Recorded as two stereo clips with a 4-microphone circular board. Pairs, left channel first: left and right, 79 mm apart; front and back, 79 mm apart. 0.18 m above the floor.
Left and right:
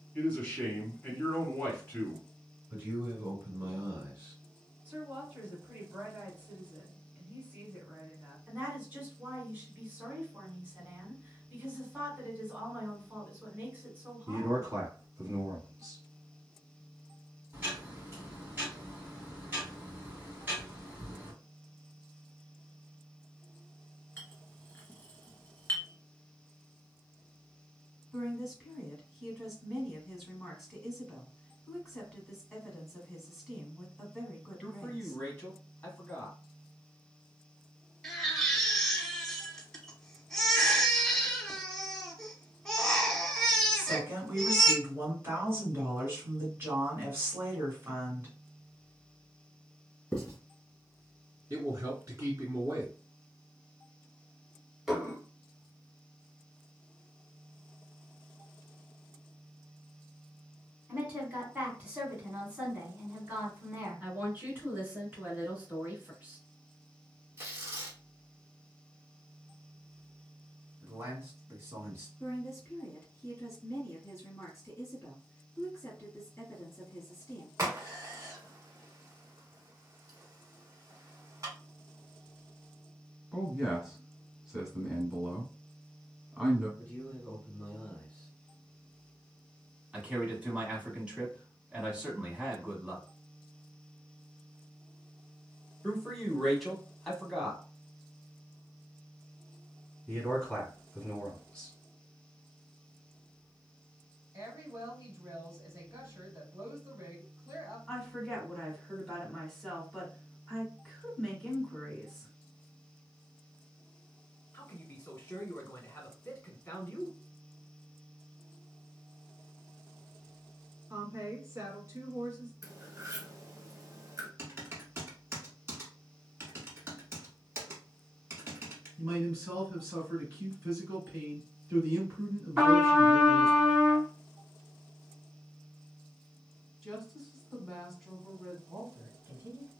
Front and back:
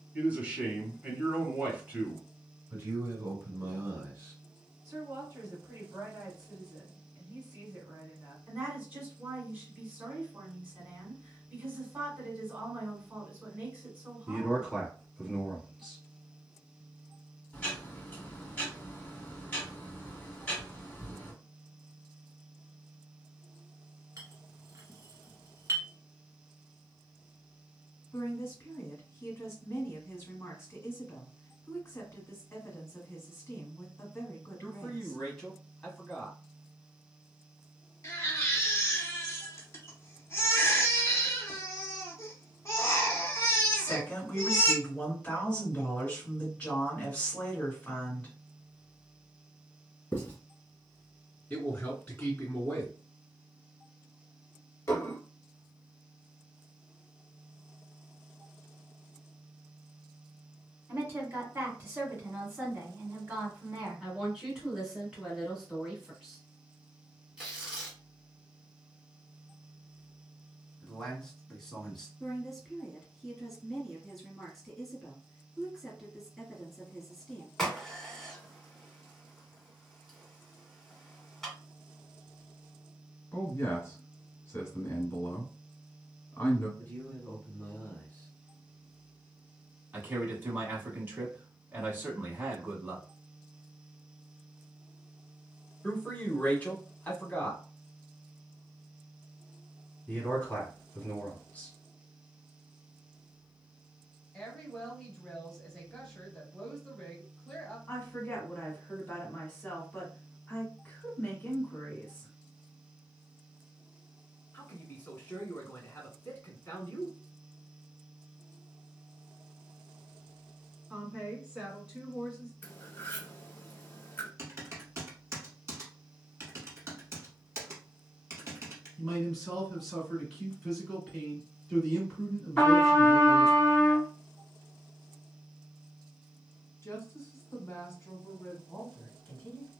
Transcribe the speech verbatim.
It is a shame, and your own wife, too. But you have opened my eyes. Sir Walter is a pretty bright-eyed citizen, and he sees it right enough. And that is just why you should be sorry for me, said Anne, because the thought that it is all my own fault is what makes it so hard. Theodore Clapp of New Orleans. During this period, he addressed many of his remarks to Isabel, who accepted this evidence of his esteem with a very good grace. Good for you, Rachel. I forgot. Second, we received one thousand dollars from the John F. Slater Fund. It will help to keep him away. I meant to have got back to Surbiton on Sunday and have gone from there. I want you to listen to a little story first. At last, they saw him. During this period, he addressed many of his remarks to Isabel, who accepted this evidence of his esteem. Oh, yes, says the man below. I know. But you have opened my eyes. I carried it through my African trip, and I certainly had good luck. True for you, Rachel. I forgot. Theodore Clapp of New Orleans. Every well he drills is a gusher that blows the rig clear up. I forget what I've heard about it myself, but I could make inquiries. How can you be so sure you are going to have a fit, confound you? Pompey saddled two horses. He might himself have suffered acute physical pain through the imprudent absorption of his. Justice is the master over Red Palter. Continue.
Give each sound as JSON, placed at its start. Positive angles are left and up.
{"t": 0.1, "sound": "a man speaking", "azimuth_deg": 135, "distance_m": 1.3}
{"t": 2.7, "sound": "a man speaking", "azimuth_deg": -140, "distance_m": 1.5}
{"t": 4.8, "sound": "a woman speaking", "azimuth_deg": -150, "distance_m": 1.5}
{"t": 8.5, "sound": "a woman speaking", "azimuth_deg": -135, "distance_m": 1.6}
{"t": 14.3, "sound": "a man speaking", "azimuth_deg": -100, "distance_m": 1.4}
{"t": 17.5, "sound": "ticking", "azimuth_deg": -50, "distance_m": 1.7}
{"t": 24.2, "sound": "a clink", "azimuth_deg": 145, "distance_m": 1.2}
{"t": 28.1, "sound": "a woman speaking", "azimuth_deg": 0, "distance_m": 1.5}
{"t": 34.6, "sound": "a man speaking", "azimuth_deg": 80, "distance_m": 1.2}
{"t": 38.0, "sound": "a baby crying", "azimuth_deg": 10, "distance_m": 0.9}
{"t": 43.7, "sound": "a woman speaking", "azimuth_deg": -65, "distance_m": 1.7}
{"t": 50.1, "sound": "writing", "azimuth_deg": 25, "distance_m": 1.5}
{"t": 51.5, "sound": "a man speaking", "azimuth_deg": -70, "distance_m": 1.9}
{"t": 54.9, "sound": "dishes clattering", "azimuth_deg": -5, "distance_m": 1.0}
{"t": 60.9, "sound": "a woman speaking", "azimuth_deg": -155, "distance_m": 1.7}
{"t": 64.0, "sound": "a woman speaking", "azimuth_deg": -105, "distance_m": 1.7}
{"t": 67.4, "sound": "tearing paper", "azimuth_deg": -110, "distance_m": 1.4}
{"t": 70.8, "sound": "a man speaking", "azimuth_deg": -80, "distance_m": 1.2}
{"t": 72.2, "sound": "a woman speaking", "azimuth_deg": 90, "distance_m": 1.6}
{"t": 77.6, "sound": "a crack", "azimuth_deg": -80, "distance_m": 1.2}
{"t": 83.3, "sound": "a man speaking", "azimuth_deg": -10, "distance_m": 1.6}
{"t": 86.8, "sound": "a man speaking", "azimuth_deg": 35, "distance_m": 1.2}
{"t": 89.9, "sound": "a man speaking", "azimuth_deg": -150, "distance_m": 1.1}
{"t": 95.8, "sound": "a man speaking", "azimuth_deg": 5, "distance_m": 1.0}
{"t": 100.1, "sound": "a man speaking", "azimuth_deg": 25, "distance_m": 1.7}
{"t": 104.3, "sound": "a woman speaking", "azimuth_deg": -80, "distance_m": 1.4}
{"t": 107.9, "sound": "a woman speaking", "azimuth_deg": 5, "distance_m": 1.3}
{"t": 114.5, "sound": "a man speaking", "azimuth_deg": 50, "distance_m": 1.2}
{"t": 120.9, "sound": "a woman speaking", "azimuth_deg": -110, "distance_m": 1.2}
{"t": 122.6, "sound": "cutlery clinking", "azimuth_deg": -55, "distance_m": 1.3}
{"t": 124.4, "sound": "typing on a keyboard", "azimuth_deg": -140, "distance_m": 0.9}
{"t": 129.0, "sound": "a man speaking", "azimuth_deg": -85, "distance_m": 1.7}
{"t": 132.6, "sound": "a trumpet", "azimuth_deg": -40, "distance_m": 1.8}
{"t": 136.8, "sound": "a woman speaking", "azimuth_deg": 0, "distance_m": 1.2}
{"t": 138.7, "sound": "a man speaking", "azimuth_deg": -60, "distance_m": 1.9}